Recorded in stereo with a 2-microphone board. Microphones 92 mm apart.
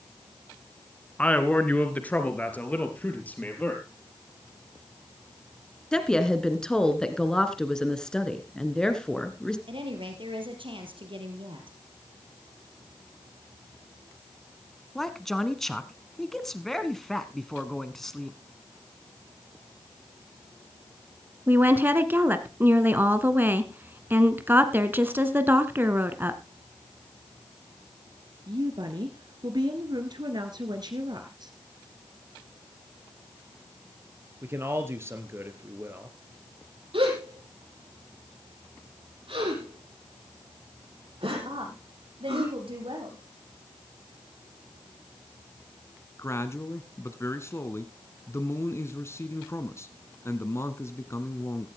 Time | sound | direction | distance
1.2 | a man speaking | 15° left (ahead or behind) | 1.9 m
5.9 | a woman speaking | 10° left (ahead or behind) | 2.0 m
9.7 | a woman speaking | 70° right (ahead or behind) | 3.5 m
14.9 | a man speaking | 5° left (ahead or behind) | 1.1 m
21.5 | a woman speaking | 20° right (ahead or behind) | 1.4 m
28.5 | a woman speaking | 50° right (ahead or behind) | 1.8 m
34.4 | a man speaking | 25° right (ahead or behind) | 2.5 m
36.9 | a gasp | 75° right (ahead or behind) | 6 m
41.5 | a woman speaking | 75° right (ahead or behind) | 7 m
46.2 | a man speaking | 30° left (ahead or behind) | 1.3 m